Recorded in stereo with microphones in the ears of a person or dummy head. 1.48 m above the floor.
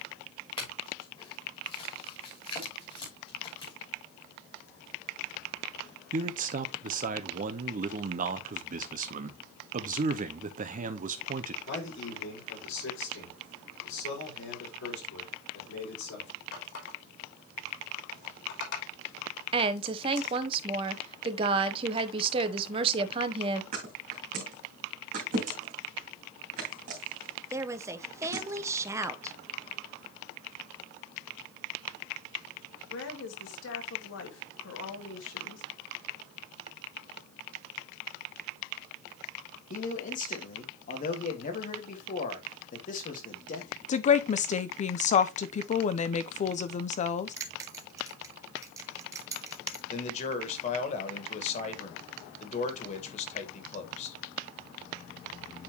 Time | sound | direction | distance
0.6 | a clink | 25° left (ahead or behind) | 3 m
6.1 | a man speaking | 45° right (ahead or behind) | 0.6 m
11.7 | a man speaking | 70° left (ahead or behind) | 5 m
16.5 | a running tap | 80° left | 3 m
19.5 | a woman speaking | 30° right (ahead or behind) | 0.8 m
23.7 | a thud | 50° right (ahead or behind) | 2.5 m
27.5 | a woman speaking | 15° right (ahead or behind) | 0.7 m
32.9 | a woman speaking | 75° left (ahead or behind) | 1.7 m
39.7 | a man speaking | 35° left (ahead or behind) | 1.7 m
43.9 | a woman speaking | 35° left (ahead or behind) | 0.6 m
47.4 | a bell | 15° right (ahead or behind) | 1.2 m
49.9 | a man speaking | 45° left (ahead or behind) | 1.6 m